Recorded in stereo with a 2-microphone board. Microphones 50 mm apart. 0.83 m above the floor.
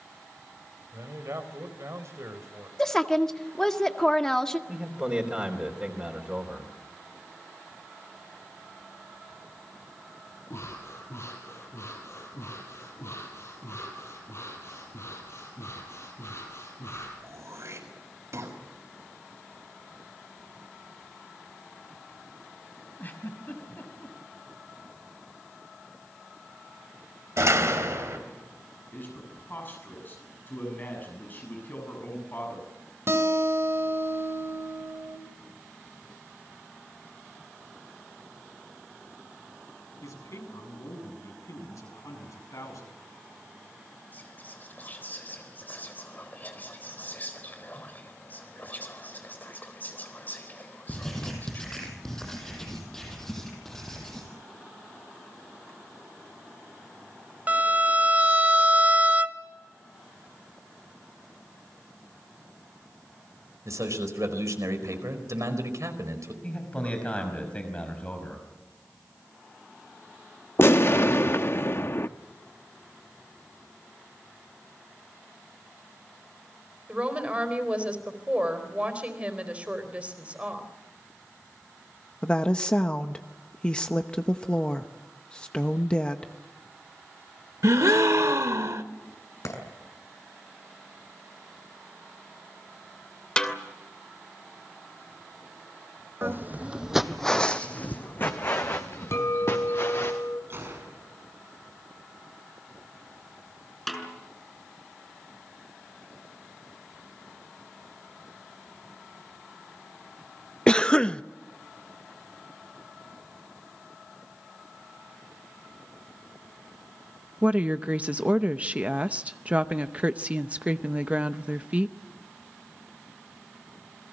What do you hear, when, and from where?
0.9 s a man speaking: 65° right (ahead or behind), 3.5 m
2.8 s a woman speaking: 10° left (ahead or behind), 1.7 m
4.7 s a man speaking: 20° right (ahead or behind), 3.5 m
10.5 s breathing: 55° left (ahead or behind), 5.5 m
17.2 s throat clearing: 60° right (ahead or behind), 6.5 m
23.0 s a giggle: 40° left (ahead or behind), 4 m
27.4 s a door slam: 65° right (ahead or behind), 3 m
28.9 s a man speaking: 35° left (ahead or behind), 7 m
33.1 s a guitar: 55° right (ahead or behind), 3.5 m
40.0 s a man speaking: 85° left, 7.5 m
44.1 s whispering: 35° left (ahead or behind), 4 m
50.9 s writing: 5° left (ahead or behind), 6.5 m
57.5 s a violin: 30° right (ahead or behind), 0.8 m
63.6 s a man speaking: 80° right, 4.5 m
66.4 s a man speaking: 20° left (ahead or behind), 5 m
70.6 s an explosion: 50° left (ahead or behind), 0.7 m
76.9 s a woman speaking: 25° right (ahead or behind), 4 m
82.2 s a woman speaking: 20° left (ahead or behind), 0.9 m
87.6 s a gasp: 75° right (ahead or behind), 1.2 m
89.5 s a clap: 85° left, 6.5 m
93.4 s a snare drum: 20° left (ahead or behind), 2.5 m
96.2 s footsteps: 45° right (ahead or behind), 1.5 m; by 100.1 s 55° left (ahead or behind), 4.5 m
99.1 s a clink: 55° left (ahead or behind), 4 m
100.5 s a gunshot: 50° right (ahead or behind), 7.5 m
103.9 s a snare drum: 5° left (ahead or behind), 5.5 m
110.7 s a cough: 20° left (ahead or behind), 0.5 m
117.4 s a woman speaking: 25° right (ahead or behind), 0.7 m